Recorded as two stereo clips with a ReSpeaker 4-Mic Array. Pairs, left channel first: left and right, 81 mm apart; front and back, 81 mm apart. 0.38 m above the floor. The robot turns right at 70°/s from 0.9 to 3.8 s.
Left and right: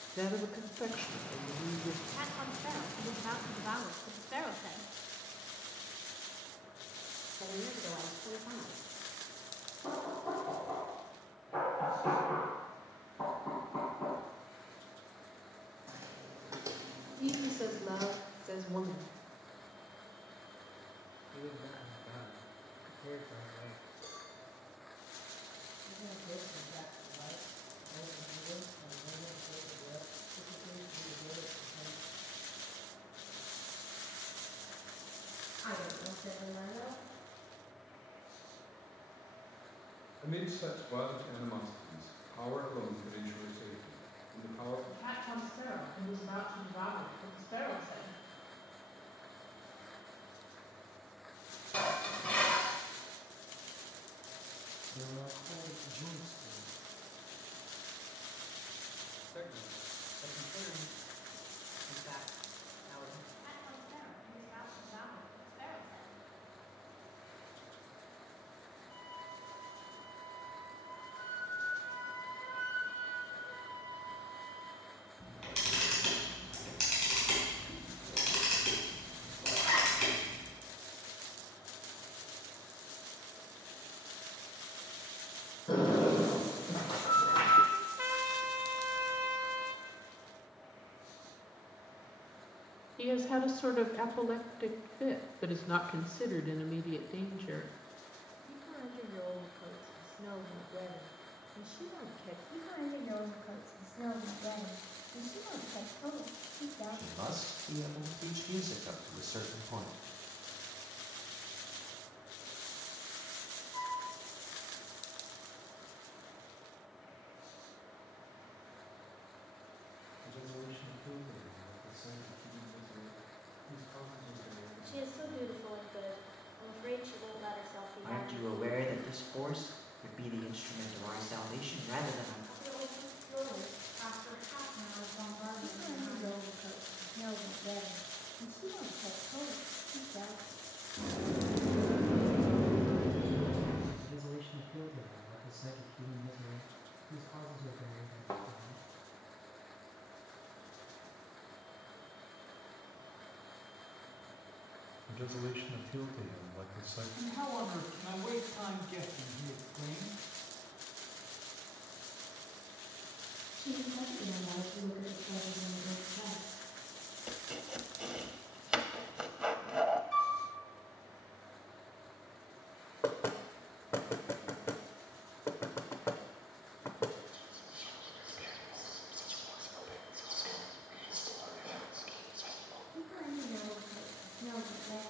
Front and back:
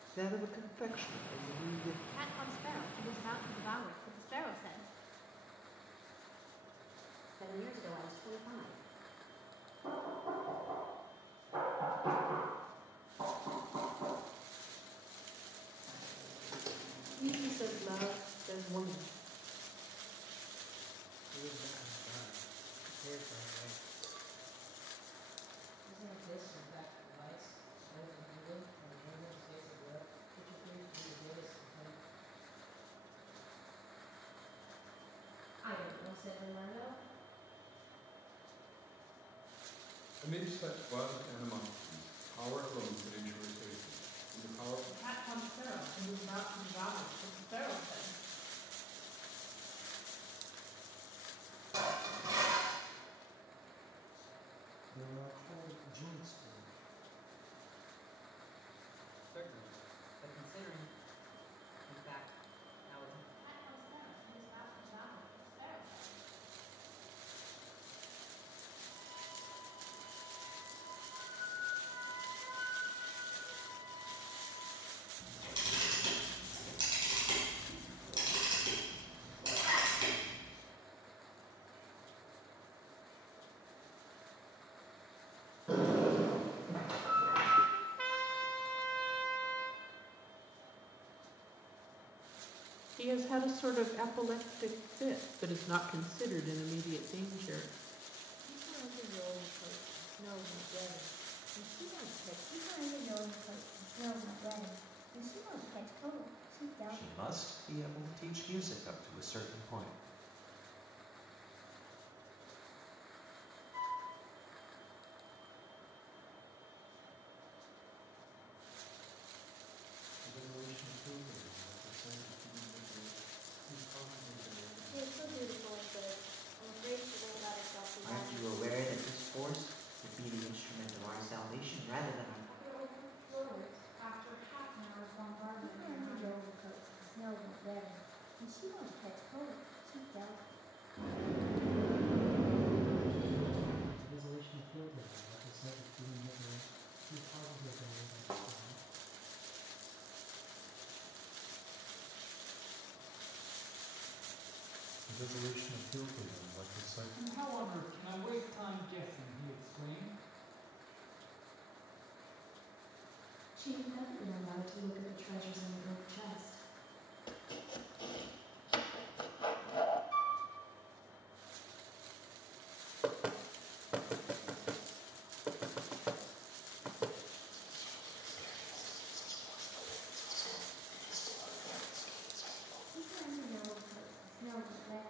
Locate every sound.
0.2 s a woman speaking: 30° left, 0.8 m; by 1.9 s 100° left, 0.8 m
2.0 s a woman speaking: 120° right, 0.8 m; by 4.9 s 5° left, 0.8 m
7.4 s a woman speaking: 170° right, 1.0 m
9.8 s knocking: 155° left, 4.5 m
15.9 s footsteps: 150° right, 1.3 m; by 18.2 s 60° right, 0.6 m
17.2 s a woman speaking: 155° right, 1.3 m
21.3 s a man speaking: 120° left, 1.1 m
24.0 s a cowbell: 150° left, 4 m
25.9 s a man speaking: 120° left, 3.5 m
30.9 s a camera shutter: 120° left, 1.8 m
35.6 s a woman speaking: 125° left, 4 m
40.2 s a man speaking: 70° left, 1.6 m
44.9 s a woman speaking: 70° left, 2 m
51.7 s dishes clattering: 160° left, 1.0 m
54.9 s a man speaking: 175° right, 2.5 m
59.3 s a man speaking: 45° left, 1.4 m
63.3 s a woman speaking: 165° left, 2.5 m
68.9 s a flute: 160° left, 4 m
75.2 s a camera shutter: 170° left, 4.5 m
79.5 s a zipper: 115° left, 2.5 m
85.7 s a sliding door: 105° left, 2.5 m
87.7 s a trumpet: 65° right, 0.7 m
93.0 s a woman speaking: 125° left, 0.8 m
98.5 s a woman speaking: 145° right, 0.9 m
102.5 s a woman speaking: 135° left, 1.6 m
106.9 s a man speaking: 90° right, 1.3 m
113.7 s a flute: 120° left, 1.7 m
120.2 s a man speaking: 75° left, 1.6 m
124.8 s a woman speaking: 155° right, 1.6 m
128.0 s a man speaking: 155° right, 1.3 m
132.4 s a woman speaking: 165° left, 5 m
135.6 s a woman speaking: 145° left, 1.7 m
141.0 s a sliding door: 145° left, 4 m
144.0 s a man speaking: 175° left, 3.5 m
148.3 s a thud: 140° left, 2 m
155.1 s a man speaking: 150° right, 1.3 m
157.2 s a man speaking: 170° left, 2.5 m
163.6 s a woman speaking: 60° left, 3 m
167.3 s chopping: 10° right, 0.5 m
170.1 s a flute: 10° left, 1.1 m
173.0 s knocking: 115° left, 0.6 m
177.3 s whispering: 20° right, 1.4 m
182.9 s a woman speaking: 135° left, 3 m